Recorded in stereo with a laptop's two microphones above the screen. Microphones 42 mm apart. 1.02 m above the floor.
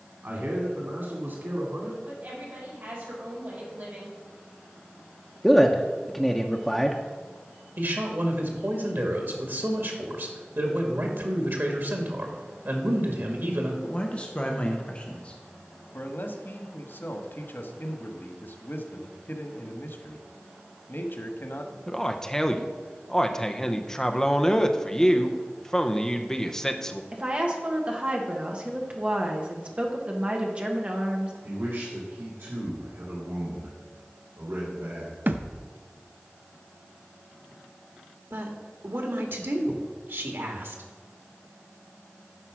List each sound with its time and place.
0.2 s a man speaking: 65° right (ahead or behind), 2.5 m
2.0 s a woman speaking: 60° right (ahead or behind), 3.5 m
5.4 s a man speaking: 5° left (ahead or behind), 0.6 m
7.8 s a man speaking: 60° right (ahead or behind), 1.7 m
13.8 s a man speaking: 25° left (ahead or behind), 0.7 m
15.9 s a man speaking: 55° left (ahead or behind), 1.2 m
21.9 s a man speaking: 10° left (ahead or behind), 0.6 m
27.1 s a woman speaking: 30° right (ahead or behind), 1.1 m
31.4 s a man speaking: 85° right, 3.5 m
35.3 s a thud: 50° right (ahead or behind), 0.6 m
38.3 s a woman speaking: 70° right (ahead or behind), 1.7 m